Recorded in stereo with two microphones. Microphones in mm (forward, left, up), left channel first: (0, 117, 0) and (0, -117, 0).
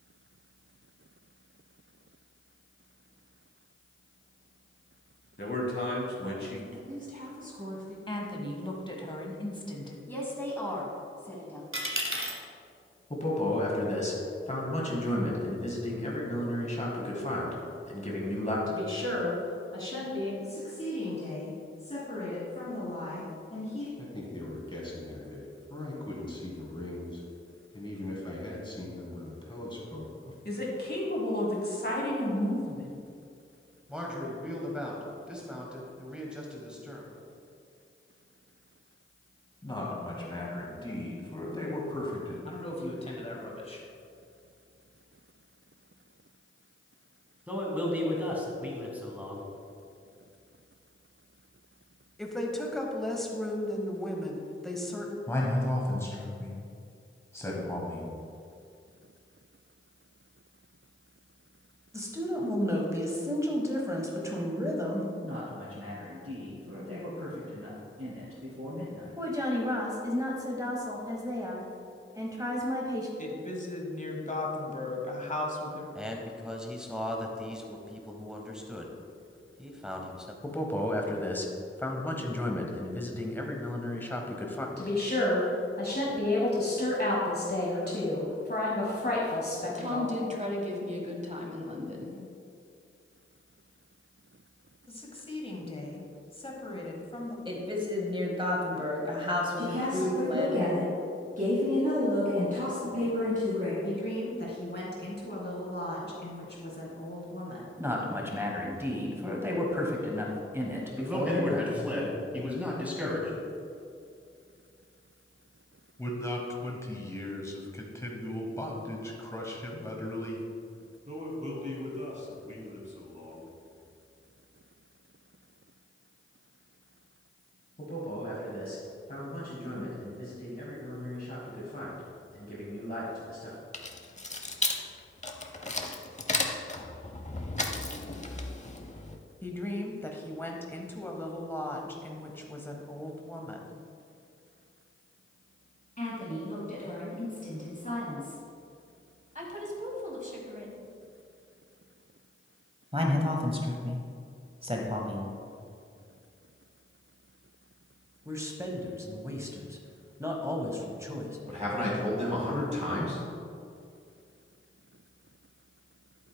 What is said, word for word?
There were times when she... At least half a score of the... Anthony looked at her an instant. Yes, they are, Seneca. Popopo, after this, found much enjoyment in visiting every millinery shop he could find, and giving new light. To be sure, a Shenbig succeeding day separated from the lie, and he... I think they were guessing at it, for I couldn't see the rings, and even if I had seen them with a telescope... Is it capable of exciting a movement? Marjorie wheeled about, dismounted, and readjusted the stern. Not much matter indeed, for they were perfect. I don't know if you attended that rubbish. So it will be with us if we live so long. If they took up less room than the women, they certainly... Mine hath often struck me, said Pauline. The student will note the essential difference between rhythm... Not much matter indeed, for they were perfect enough in it before midnight. Poor Johnny Ross is not so docile as they are, and tries my patience. It visited near Gothenburg, a house with a... And because he saw that these were people who understood, he found himself... Popopo, after this, found much enjoyment in visiting every millinery shop he could find. To be sure, I shan't be able to stir out this day or two, for I'm a frightful spectacle. Tom did try to give me a good time in London. The succeeding day, separated from the... It visited near Gothenburg, a house with a blue lead. He cast a look at it, gave me another look, and tossed the paper into the grave. He dreamed that he went into a little lodge in which was an old woman. Not much matter indeed, for they were perfect enough in it before... Though Edward had fled, he was not discouraged. Would not twenty years of continual bondage crush him utterly? Though it will be with us if we live so long. Popopo, after this, found much enjoyment in visiting every millinery shop he could find, and giving new light to the stuff. He dreamed that he went into a little lodge in which was an old woman. Anthony looked at her an instant in silence. I put a spoonful of sugar in. Mine hath often struck me, said Pauline. We're spenders and wasters, not always from choice. But haven't I told them a hundred times?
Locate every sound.
5.4 s a man speaking: 45° left (ahead or behind), 1.7 m
6.7 s a woman speaking: 35° right (ahead or behind), 1.9 m
8.1 s a woman speaking: 20° left (ahead or behind), 1.2 m
10.1 s a woman speaking: 10° left (ahead or behind), 1.4 m
11.7 s a dropped coin: 60° right (ahead or behind), 1.2 m
13.1 s a man speaking: 30° left (ahead or behind), 1.9 m
18.7 s a woman speaking: 60° right (ahead or behind), 2 m
20.4 s a woman speaking: 30° left (ahead or behind), 2.5 m
24.0 s a man speaking: 20° left (ahead or behind), 2 m
30.4 s a woman speaking: 45° left (ahead or behind), 1.9 m
33.9 s a man speaking: 5° right (ahead or behind), 1.4 m
39.6 s a man speaking: 20° left (ahead or behind), 2.0 m
42.5 s a man speaking: 25° left (ahead or behind), 1.5 m
47.5 s a man speaking: 5° right (ahead or behind), 1.6 m
52.2 s a woman speaking: centre (ahead or behind), 0.9 m
55.3 s a man speaking: 10° left (ahead or behind), 1.4 m
61.9 s a woman speaking: 15° right (ahead or behind), 1.1 m
65.2 s a man speaking: 65° right (ahead or behind), 2.5 m
69.2 s a woman speaking: 15° right (ahead or behind), 1.1 m
73.2 s a woman speaking: 35° left (ahead or behind), 1.1 m
76.0 s a man speaking: 5° right (ahead or behind), 0.9 m
80.4 s a man speaking: 10° left (ahead or behind), 0.9 m
84.8 s a woman speaking: 45° left (ahead or behind), 1.4 m
89.6 s a woman speaking: 30° right (ahead or behind), 1.2 m
94.9 s a woman speaking: 25° left (ahead or behind), 1.3 m
97.5 s a woman speaking: 20° right (ahead or behind), 1.5 m
99.6 s a woman speaking: 35° right (ahead or behind), 2.5 m
103.8 s a woman speaking: 45° left (ahead or behind), 2.5 m
107.8 s a man speaking: 10° right (ahead or behind), 1.4 m
111.0 s a man speaking: 5° right (ahead or behind), 2 m
116.0 s a man speaking: 15° left (ahead or behind), 1.2 m
121.1 s a man speaking: 30° right (ahead or behind), 2 m
127.8 s a man speaking: 40° left (ahead or behind), 1.7 m
133.7 s keys jangling: 30° left (ahead or behind), 0.7 m
139.4 s a woman speaking: 10° left (ahead or behind), 0.9 m
146.0 s a woman speaking: 35° left (ahead or behind), 3 m
149.3 s a woman speaking: 35° right (ahead or behind), 1.6 m
152.9 s a man speaking: 25° right (ahead or behind), 1.1 m
158.2 s a man speaking: 10° right (ahead or behind), 1.1 m
161.5 s a man speaking: 30° right (ahead or behind), 1.9 m